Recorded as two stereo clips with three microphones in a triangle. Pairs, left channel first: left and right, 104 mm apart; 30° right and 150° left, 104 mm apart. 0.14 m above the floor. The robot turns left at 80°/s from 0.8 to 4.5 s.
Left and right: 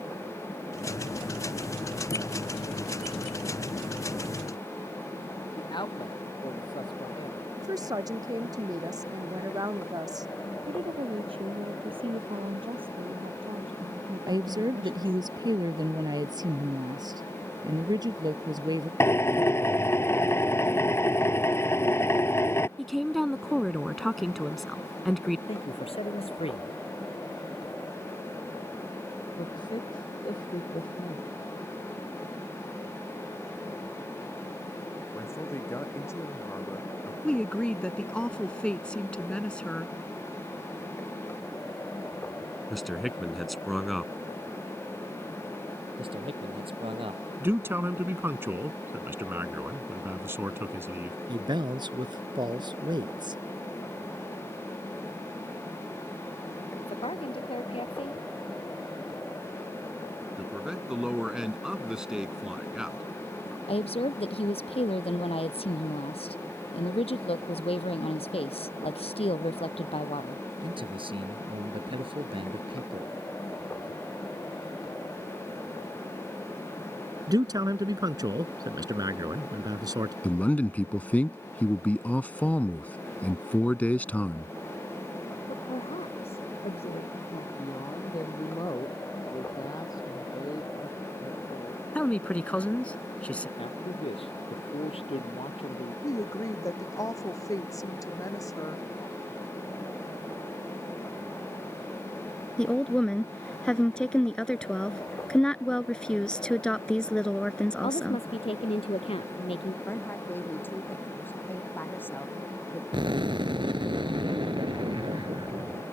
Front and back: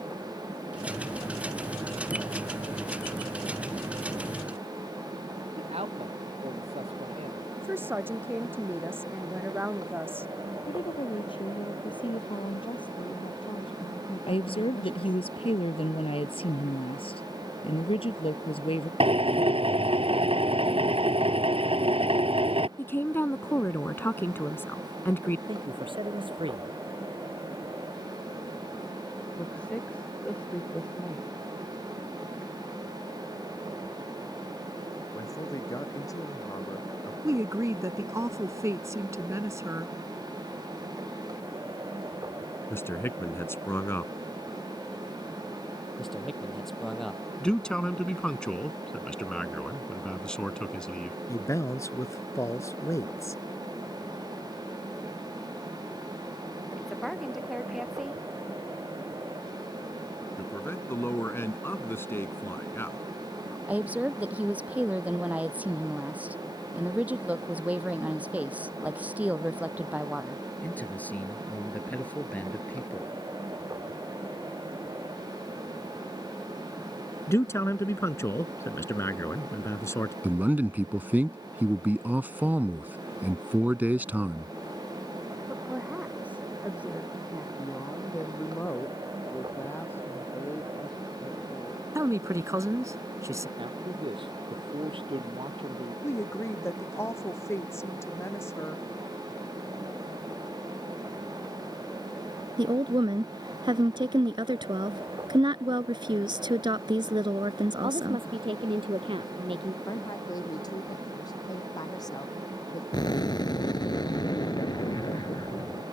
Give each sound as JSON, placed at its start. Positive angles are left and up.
{"t": 5.6, "sound": "a man speaking", "azimuth_deg": 135}
{"t": 7.6, "sound": "a woman speaking", "azimuth_deg": -140}
{"t": 10.7, "sound": "a woman speaking", "azimuth_deg": -65}
{"t": 14.3, "sound": "a woman speaking", "azimuth_deg": -45}
{"t": 19.0, "sound": "a drill", "azimuth_deg": 155}
{"t": 22.8, "sound": "a woman speaking", "azimuth_deg": 0}
{"t": 25.5, "sound": "a man speaking", "azimuth_deg": 115}
{"t": 29.4, "sound": "a woman speaking", "azimuth_deg": 50}
{"t": 35.1, "sound": "a man speaking", "azimuth_deg": 25}
{"t": 37.2, "sound": "a woman speaking", "azimuth_deg": 160}
{"t": 42.7, "sound": "a man speaking", "azimuth_deg": 0}
{"t": 46.0, "sound": "a man speaking", "azimuth_deg": -115}
{"t": 47.4, "sound": "a man speaking", "azimuth_deg": -100}
{"t": 51.3, "sound": "a man speaking", "azimuth_deg": -80}
{"t": 56.8, "sound": "a woman speaking", "azimuth_deg": 60}
{"t": 60.4, "sound": "a man speaking", "azimuth_deg": -20}
{"t": 63.7, "sound": "a woman speaking", "azimuth_deg": 75}
{"t": 70.6, "sound": "a man speaking", "azimuth_deg": -105}
{"t": 77.3, "sound": "a man speaking", "azimuth_deg": -75}
{"t": 80.2, "sound": "a man speaking", "azimuth_deg": 125}
{"t": 85.5, "sound": "a woman speaking", "azimuth_deg": 75}
{"t": 87.6, "sound": "a woman speaking", "azimuth_deg": 40}
{"t": 92.0, "sound": "a man speaking", "azimuth_deg": 155}
{"t": 93.6, "sound": "a man speaking", "azimuth_deg": 115}
{"t": 96.0, "sound": "a woman speaking", "azimuth_deg": 35}
{"t": 102.6, "sound": "a woman speaking", "azimuth_deg": 170}
{"t": 107.8, "sound": "a woman speaking", "azimuth_deg": 115}
{"t": 109.9, "sound": "a woman speaking", "azimuth_deg": 20}
{"t": 112.9, "sound": "an explosion", "azimuth_deg": -65}